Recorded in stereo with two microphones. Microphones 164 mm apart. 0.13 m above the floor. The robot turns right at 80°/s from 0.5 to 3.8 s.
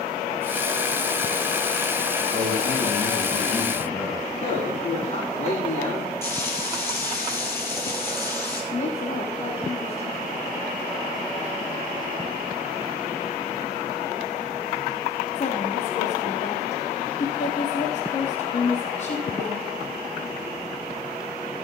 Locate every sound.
2.3 s a man speaking: 105° right, 6 m; by 4.3 s 15° left, 6 m
4.4 s a man speaking: 45° left (ahead or behind), 6 m
6.2 s frying: 15° left (ahead or behind), 3.5 m
8.7 s a woman speaking: 45° left (ahead or behind), 2.5 m
15.3 s a woman speaking: 45° left (ahead or behind), 4 m